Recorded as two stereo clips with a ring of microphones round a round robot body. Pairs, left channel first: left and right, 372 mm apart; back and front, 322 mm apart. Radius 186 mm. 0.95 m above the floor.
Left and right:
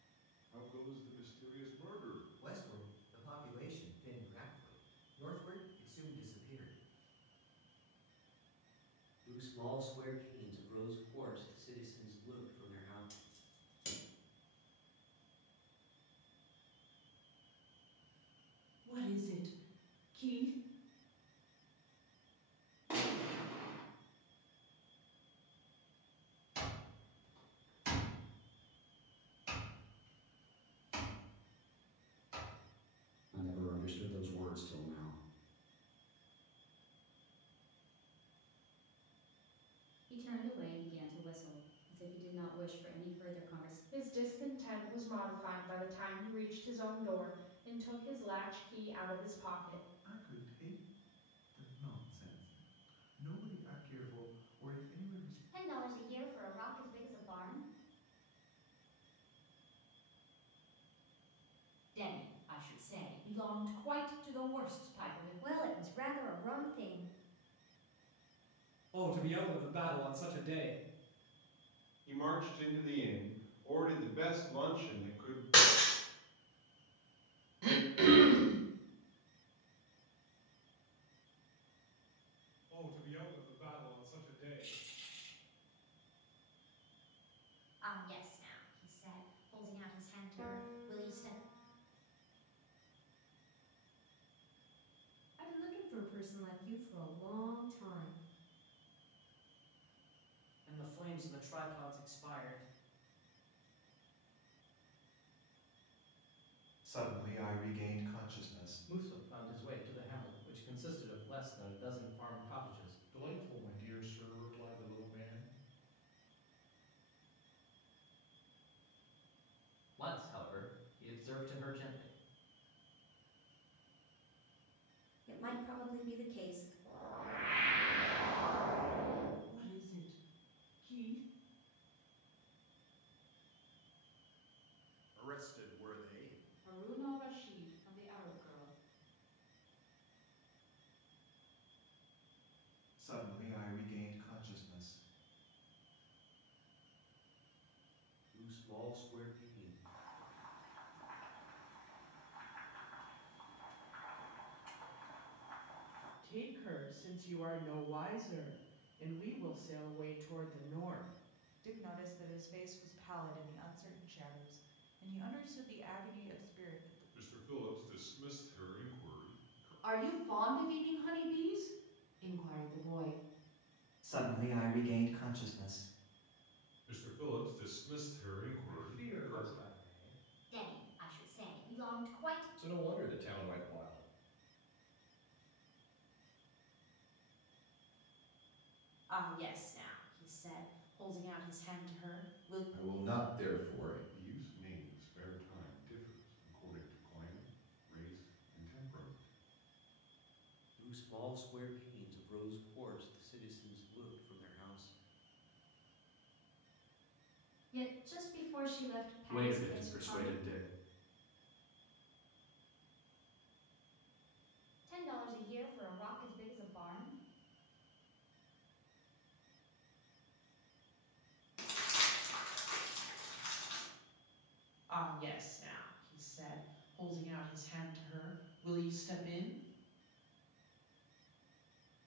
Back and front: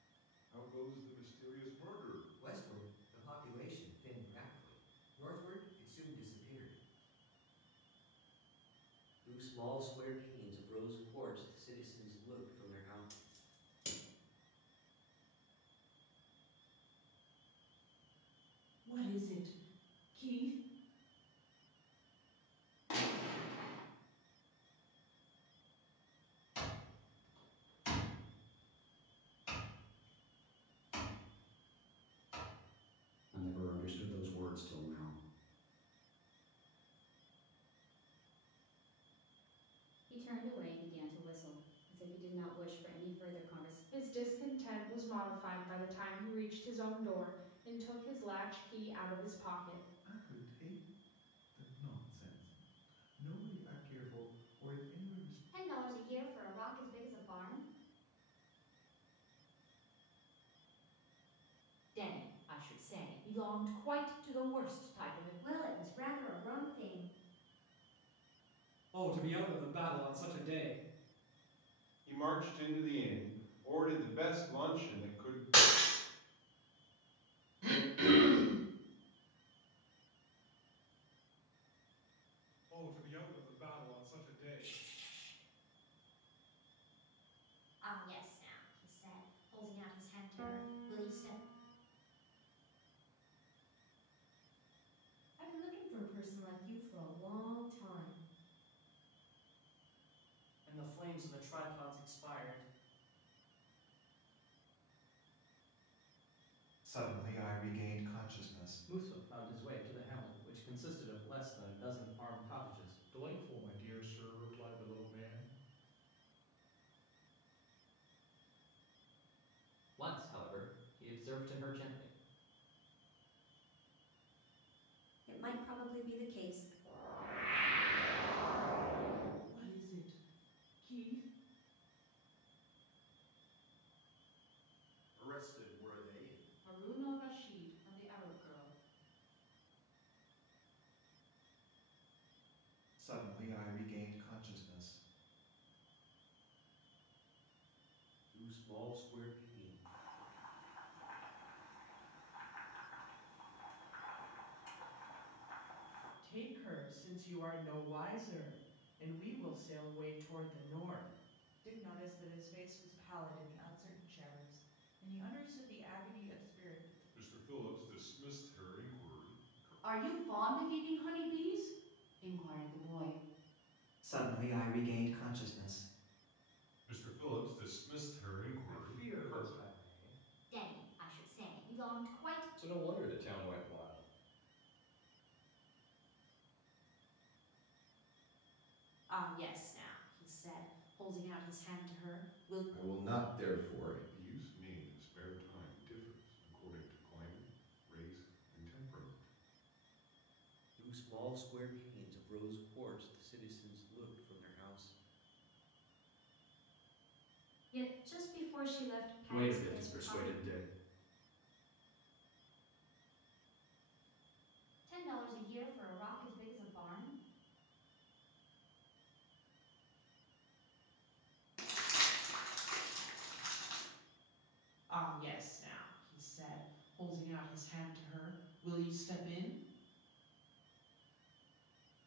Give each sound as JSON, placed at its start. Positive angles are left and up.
{"t": 0.5, "sound": "a man speaking", "azimuth_deg": 180, "distance_m": 1.3}
{"t": 2.4, "sound": "a man speaking", "azimuth_deg": 160, "distance_m": 1.5}
{"t": 9.2, "sound": "a man speaking", "azimuth_deg": 145, "distance_m": 1.1}
{"t": 13.1, "sound": "scissors", "azimuth_deg": 125, "distance_m": 0.8}
{"t": 18.9, "sound": "a woman speaking", "azimuth_deg": -105, "distance_m": 0.8}
{"t": 22.9, "sound": "a gunshot", "azimuth_deg": -175, "distance_m": 0.6}
{"t": 26.6, "sound": "an alarm clock", "azimuth_deg": -150, "distance_m": 0.6}
{"t": 33.3, "sound": "a man speaking", "azimuth_deg": -130, "distance_m": 1.0}
{"t": 40.1, "sound": "a woman speaking", "azimuth_deg": -130, "distance_m": 0.7}
{"t": 43.9, "sound": "a woman speaking", "azimuth_deg": -170, "distance_m": 1.5}
{"t": 50.0, "sound": "a man speaking", "azimuth_deg": -135, "distance_m": 1.2}
{"t": 55.5, "sound": "a woman speaking", "azimuth_deg": -170, "distance_m": 1.6}
{"t": 62.0, "sound": "a woman speaking", "azimuth_deg": -170, "distance_m": 1.4}
{"t": 65.4, "sound": "a woman speaking", "azimuth_deg": -55, "distance_m": 0.6}
{"t": 68.9, "sound": "a man speaking", "azimuth_deg": -45, "distance_m": 0.5}
{"t": 72.1, "sound": "a man speaking", "azimuth_deg": 160, "distance_m": 1.5}
{"t": 75.5, "sound": "breaking glass", "azimuth_deg": 170, "distance_m": 1.4}
{"t": 77.6, "sound": "throat clearing", "azimuth_deg": -55, "distance_m": 0.6}
{"t": 82.7, "sound": "a man speaking", "azimuth_deg": 165, "distance_m": 1.6}
{"t": 84.6, "sound": "keys jangling", "azimuth_deg": -165, "distance_m": 1.4}
{"t": 87.8, "sound": "a woman speaking", "azimuth_deg": 160, "distance_m": 1.6}
{"t": 90.4, "sound": "a piano", "azimuth_deg": -25, "distance_m": 0.6}
{"t": 95.4, "sound": "a woman speaking", "azimuth_deg": -65, "distance_m": 0.8}
{"t": 100.7, "sound": "a man speaking", "azimuth_deg": 180, "distance_m": 1.5}
{"t": 106.8, "sound": "a man speaking", "azimuth_deg": 180, "distance_m": 1.9}
{"t": 108.9, "sound": "a man speaking", "azimuth_deg": 120, "distance_m": 0.6}
{"t": 113.1, "sound": "a man speaking", "azimuth_deg": 80, "distance_m": 0.7}
{"t": 120.0, "sound": "a man speaking", "azimuth_deg": 115, "distance_m": 0.6}
{"t": 125.3, "sound": "a woman speaking", "azimuth_deg": 155, "distance_m": 0.7}
{"t": 126.8, "sound": "a whoosh", "azimuth_deg": -140, "distance_m": 0.7}
{"t": 129.5, "sound": "a woman speaking", "azimuth_deg": 135, "distance_m": 1.2}
{"t": 135.2, "sound": "a man speaking", "azimuth_deg": -115, "distance_m": 0.6}
{"t": 136.6, "sound": "a woman speaking", "azimuth_deg": 135, "distance_m": 1.4}
{"t": 143.0, "sound": "a man speaking", "azimuth_deg": 65, "distance_m": 0.7}
{"t": 148.3, "sound": "a man speaking", "azimuth_deg": -135, "distance_m": 0.8}
{"t": 149.8, "sound": "boiling", "azimuth_deg": 175, "distance_m": 0.7}
{"t": 156.2, "sound": "a woman speaking", "azimuth_deg": 175, "distance_m": 1.1}
{"t": 161.6, "sound": "a woman speaking", "azimuth_deg": -80, "distance_m": 0.5}
{"t": 167.1, "sound": "a man speaking", "azimuth_deg": -80, "distance_m": 0.7}
{"t": 169.8, "sound": "a woman speaking", "azimuth_deg": -75, "distance_m": 0.7}
{"t": 174.0, "sound": "a man speaking", "azimuth_deg": 145, "distance_m": 1.5}
{"t": 176.9, "sound": "a man speaking", "azimuth_deg": -170, "distance_m": 1.8}
{"t": 178.7, "sound": "a man speaking", "azimuth_deg": 150, "distance_m": 1.6}
{"t": 180.5, "sound": "a woman speaking", "azimuth_deg": 150, "distance_m": 1.2}
{"t": 182.6, "sound": "a man speaking", "azimuth_deg": 155, "distance_m": 1.5}
{"t": 189.1, "sound": "a woman speaking", "azimuth_deg": -170, "distance_m": 1.1}
{"t": 192.7, "sound": "a man speaking", "azimuth_deg": -45, "distance_m": 1.0}
{"t": 194.1, "sound": "a man speaking", "azimuth_deg": 155, "distance_m": 1.1}
{"t": 200.8, "sound": "a man speaking", "azimuth_deg": 60, "distance_m": 0.5}
{"t": 207.7, "sound": "a woman speaking", "azimuth_deg": -175, "distance_m": 1.9}
{"t": 209.3, "sound": "a man speaking", "azimuth_deg": 140, "distance_m": 1.7}
{"t": 214.9, "sound": "a woman speaking", "azimuth_deg": 180, "distance_m": 1.8}
{"t": 221.6, "sound": "crumpling", "azimuth_deg": 115, "distance_m": 1.0}
{"t": 224.9, "sound": "a woman speaking", "azimuth_deg": -120, "distance_m": 1.1}